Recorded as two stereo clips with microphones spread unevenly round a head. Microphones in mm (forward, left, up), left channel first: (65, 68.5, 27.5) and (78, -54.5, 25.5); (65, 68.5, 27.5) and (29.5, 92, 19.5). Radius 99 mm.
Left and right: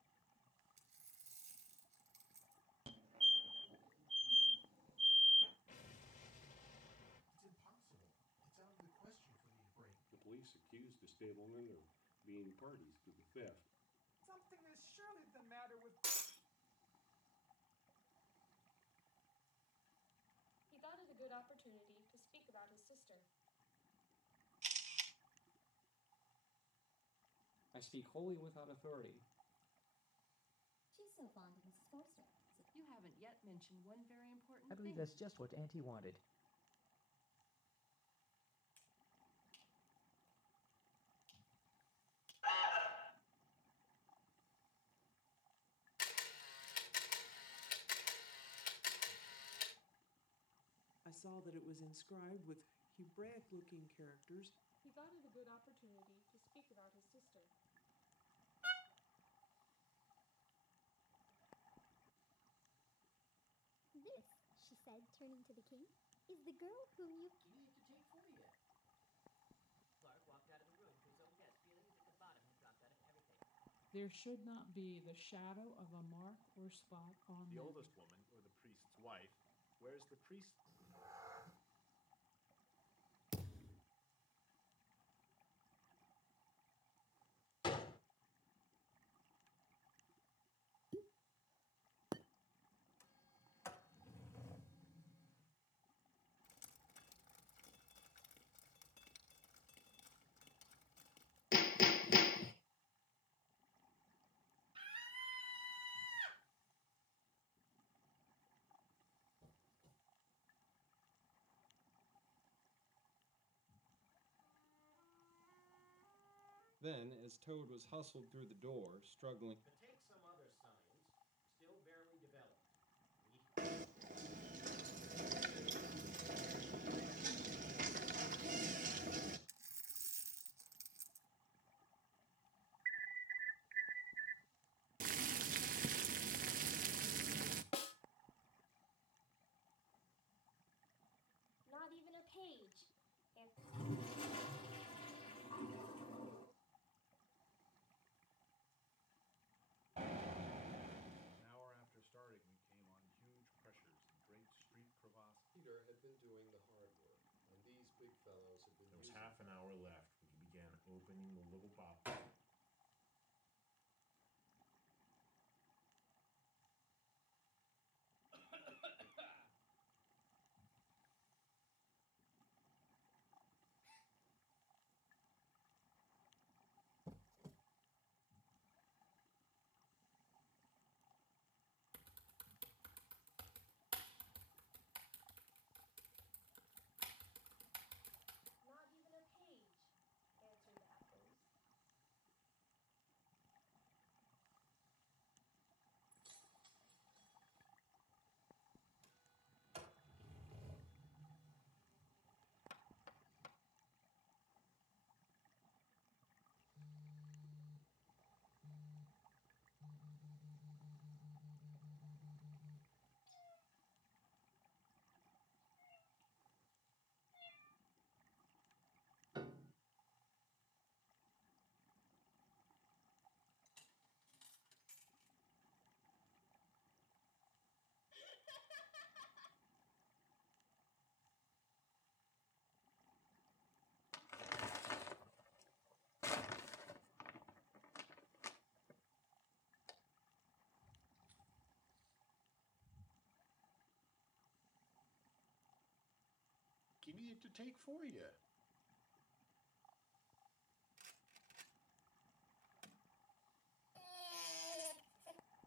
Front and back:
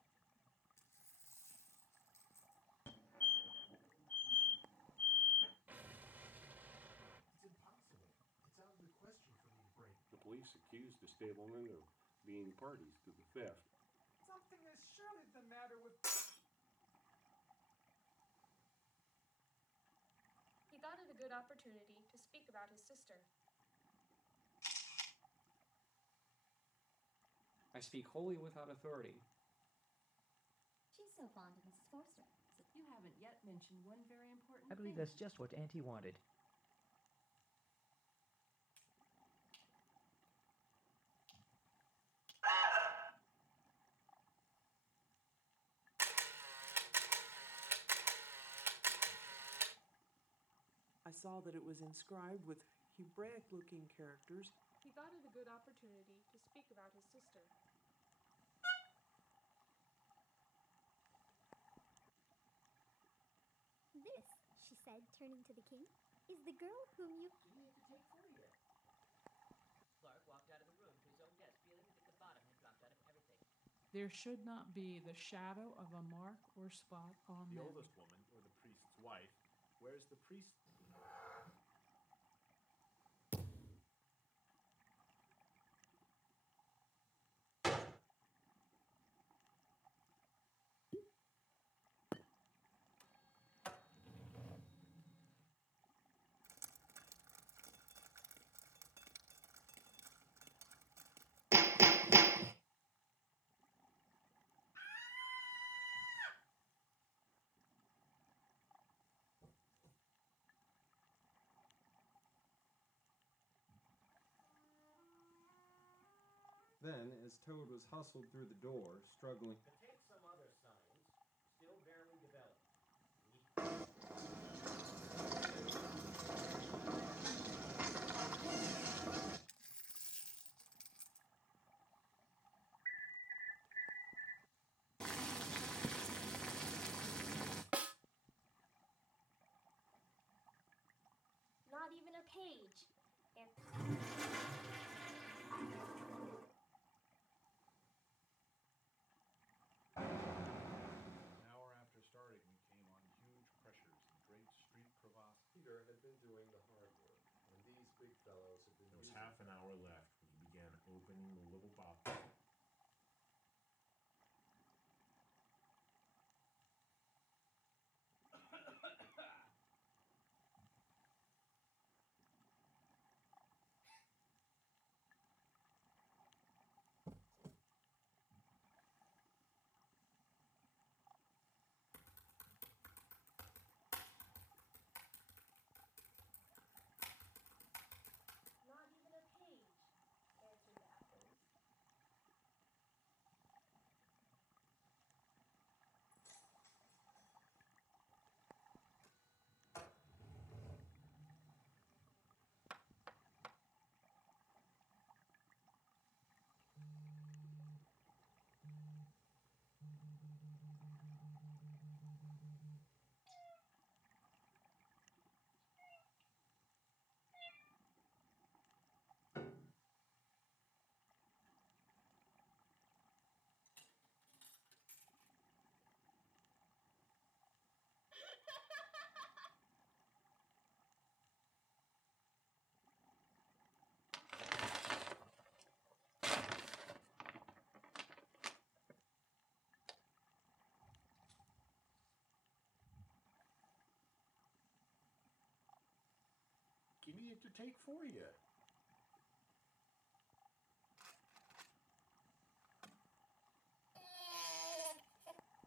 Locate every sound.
0.8 s a dropped coin: 55° right, 4 m
2.9 s a fire alarm: 75° right, 1.4 m
5.7 s an explosion: 95° left, 1.9 m
7.3 s a man speaking: 40° right, 9 m
10.1 s a man speaking: 100° left, 1.8 m
14.2 s a woman speaking: 15° right, 5.5 m
16.0 s breaking glass: 45° right, 6.5 m
20.7 s a woman speaking: 55° left, 6 m
24.6 s a camera shutter: 60° right, 1.7 m
27.7 s a man speaking: 50° left, 1.4 m
30.9 s a woman speaking: 40° left, 6.5 m
32.7 s a woman speaking: 15° left, 3.5 m
34.7 s a man speaking: 35° left, 0.8 m
38.8 s a finger snap: 20° left, 6 m
42.4 s an alarm: 155° left, 1.9 m
46.0 s a camera shutter: 120° left, 1.7 m
51.0 s a woman speaking: 110° left, 1.8 m
54.8 s a woman speaking: 50° left, 2.5 m
58.6 s a violin: 5° right, 2 m
63.9 s a woman speaking: 165° left, 0.5 m
67.4 s a man speaking: 35° right, 9.5 m
70.0 s a man speaking: 25° left, 6 m
73.9 s a woman speaking: 55° left, 1.6 m
77.5 s a man speaking: 15° left, 2.5 m
80.7 s a cat meowing: 30° right, 1.2 m
83.3 s a thud: 5° left, 4.5 m
87.6 s a gunshot: 55° left, 1.6 m
90.9 s a pop: 45° right, 0.5 m
93.0 s a sliding door: 25° left, 1.9 m
96.4 s dripping: 150° left, 1.9 m
101.5 s hammering: 125° left, 1.1 m
104.8 s a scream: 40° right, 4.5 m
109.4 s a squeak: 30° right, 9.5 m
114.4 s a flute: 5° right, 8 m
116.8 s a man speaking: 50° right, 1.0 m
119.7 s a man speaking: 5° left, 6 m
123.6 s knocking: 130° right, 0.9 m
129.5 s a dropped coin: 40° right, 0.7 m
132.8 s an alarm: 95° right, 0.8 m
135.0 s boiling: 115° right, 0.7 m
137.7 s a snare drum: 90° left, 1.3 m
141.7 s a woman speaking: 50° left, 5 m
143.6 s a toilet flushing: 50° left, 6 m
150.0 s an explosion: 50° right, 6.5 m
151.4 s a man speaking: 20° left, 5.5 m
155.5 s a man speaking: 45° right, 5.5 m
158.9 s a man speaking: 10° right, 5.5 m
162.1 s a gunshot: 10° right, 3.5 m
168.3 s a cough: 35° right, 6.5 m
173.8 s a gasp: 20° left, 5.5 m
177.1 s a squeak: 160° right, 0.7 m
181.9 s typing on a keyboard: 40° right, 3 m
188.6 s a woman speaking: 10° left, 8 m
196.1 s keys jangling: 35° right, 3 m
199.0 s a sliding door: 45° right, 4.5 m
202.7 s knocking: 80° left, 1.5 m
206.6 s a phone buzzing: straight ahead, 9.5 m
213.3 s a cat meowing: 45° left, 6.5 m
219.3 s a piano: 25° right, 1.2 m
223.7 s a dropped coin: 15° left, 6 m
228.1 s laughter: 85° left, 2.5 m
234.1 s crumpling: 60° left, 0.9 m
240.8 s footsteps: 20° left, 1.4 m; by 243.2 s 90° right, 2 m
247.0 s a man speaking: straight ahead, 2.5 m
251.0 s a rattle: 125° right, 1.0 m
253.9 s a baby crying: 20° left, 7.5 m